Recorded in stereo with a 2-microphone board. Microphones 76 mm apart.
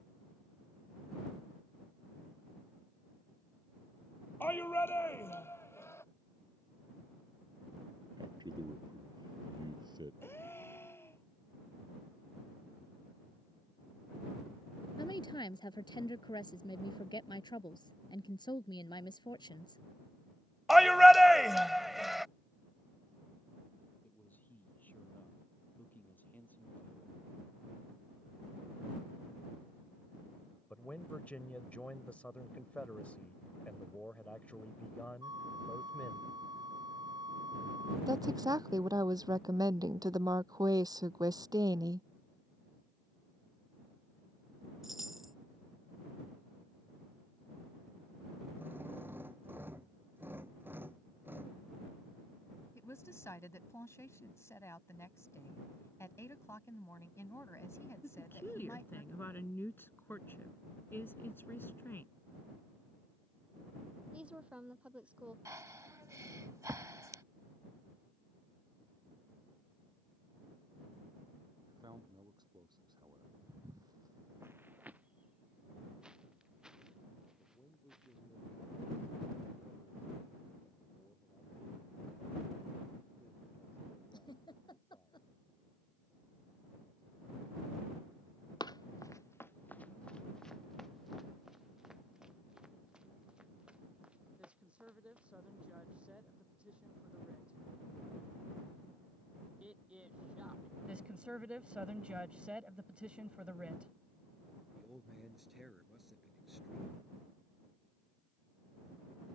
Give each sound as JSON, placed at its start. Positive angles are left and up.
{"t": 4.4, "sound": "a shout", "side_deg": 25}
{"t": 8.2, "sound": "a man speaking", "side_deg": -80}
{"t": 10.2, "sound": "a gasp", "side_deg": 35}
{"t": 15.0, "sound": "a woman speaking", "side_deg": 75}
{"t": 20.7, "sound": "a shout", "side_deg": 0}
{"t": 24.0, "sound": "a man speaking", "side_deg": 25}
{"t": 30.7, "sound": "a man speaking", "side_deg": 20}
{"t": 35.2, "sound": "a flute", "side_deg": -70}
{"t": 38.1, "sound": "a woman speaking", "side_deg": -55}
{"t": 44.8, "sound": "a chime", "side_deg": -5}
{"t": 48.6, "sound": "a drill", "side_deg": -30}
{"t": 52.8, "sound": "a woman speaking", "side_deg": 40}
{"t": 58.0, "sound": "a woman speaking", "side_deg": 30}
{"t": 64.1, "sound": "a woman speaking", "side_deg": -15}
{"t": 65.5, "sound": "breathing", "side_deg": -45}
{"t": 71.7, "sound": "a man speaking", "side_deg": -70}
{"t": 73.4, "sound": "footsteps", "side_deg": -30}
{"t": 77.4, "sound": "a man speaking", "side_deg": 30}
{"t": 84.1, "sound": "a giggle", "side_deg": 85}
{"t": 88.6, "sound": "running footsteps", "side_deg": 70}
{"t": 94.4, "sound": "a woman speaking", "side_deg": -15}
{"t": 100.9, "sound": "a woman speaking", "side_deg": -15}
{"t": 104.8, "sound": "a man speaking", "side_deg": -5}